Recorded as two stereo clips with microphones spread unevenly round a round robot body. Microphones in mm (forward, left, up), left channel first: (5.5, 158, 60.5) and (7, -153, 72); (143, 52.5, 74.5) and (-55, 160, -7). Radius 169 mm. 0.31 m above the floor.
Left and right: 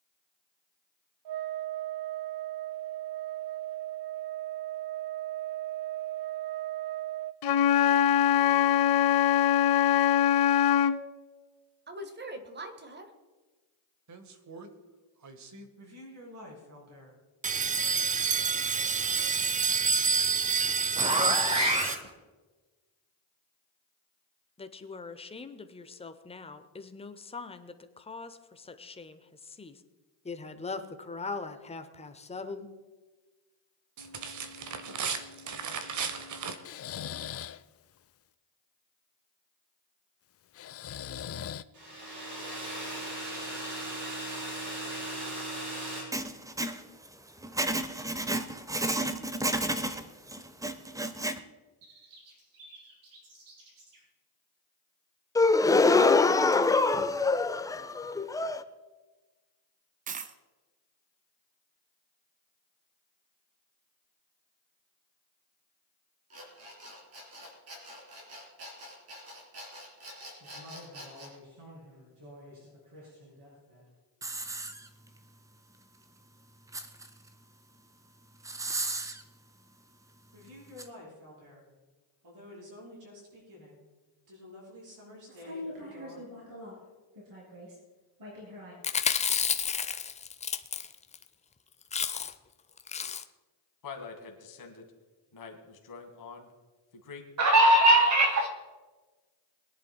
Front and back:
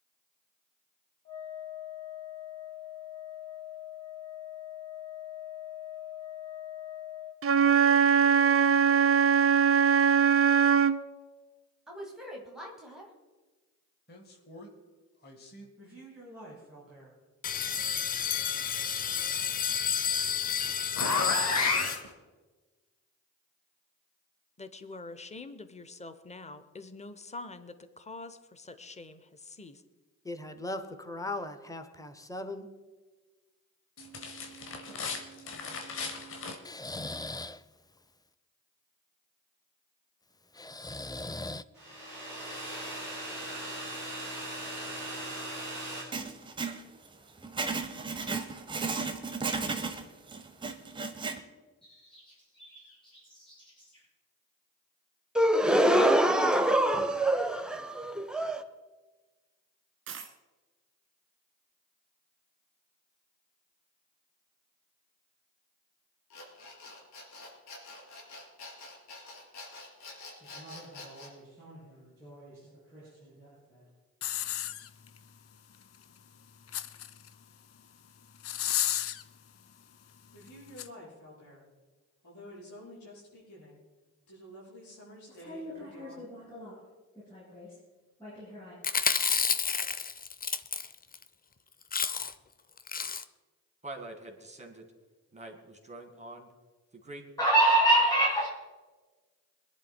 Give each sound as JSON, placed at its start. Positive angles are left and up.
{"t": 1.2, "sound": "a flute", "azimuth_deg": -110, "distance_m": 0.7}
{"t": 7.4, "sound": "a flute", "azimuth_deg": 115, "distance_m": 0.6}
{"t": 11.9, "sound": "a woman speaking", "azimuth_deg": -140, "distance_m": 1.5}
{"t": 14.1, "sound": "a man speaking", "azimuth_deg": -90, "distance_m": 1.5}
{"t": 15.8, "sound": "a woman speaking", "azimuth_deg": -130, "distance_m": 4.5}
{"t": 17.4, "sound": "a bell", "azimuth_deg": -75, "distance_m": 0.6}
{"t": 21.0, "sound": "a zipper", "azimuth_deg": -20, "distance_m": 1.8}
{"t": 24.6, "sound": "a woman speaking", "azimuth_deg": 45, "distance_m": 0.9}
{"t": 30.2, "sound": "a man speaking", "azimuth_deg": 75, "distance_m": 1.1}
{"t": 34.0, "sound": "tearing paper", "azimuth_deg": -80, "distance_m": 1.2}
{"t": 36.6, "sound": "snoring", "azimuth_deg": 60, "distance_m": 0.5}
{"t": 41.7, "sound": "a hair dryer", "azimuth_deg": -125, "distance_m": 5.5}
{"t": 46.1, "sound": "writing", "azimuth_deg": -170, "distance_m": 0.7}
{"t": 51.8, "sound": "a bird", "azimuth_deg": -115, "distance_m": 4.5}
{"t": 55.4, "sound": "a gasp", "azimuth_deg": 150, "distance_m": 0.7}
{"t": 60.1, "sound": "a dropped coin", "azimuth_deg": -155, "distance_m": 0.6}
{"t": 66.3, "sound": "an alarm clock", "azimuth_deg": -45, "distance_m": 4.0}
{"t": 70.4, "sound": "a man speaking", "azimuth_deg": -120, "distance_m": 5.5}
{"t": 74.2, "sound": "a hiss", "azimuth_deg": -10, "distance_m": 0.7}
{"t": 80.3, "sound": "a woman speaking", "azimuth_deg": -60, "distance_m": 8.0}
{"t": 85.3, "sound": "a woman speaking", "azimuth_deg": -115, "distance_m": 6.0}
{"t": 88.8, "sound": "chewing", "azimuth_deg": 35, "distance_m": 0.7}
{"t": 93.8, "sound": "a man speaking", "azimuth_deg": 100, "distance_m": 2.5}
{"t": 97.4, "sound": "a scream", "azimuth_deg": -115, "distance_m": 2.5}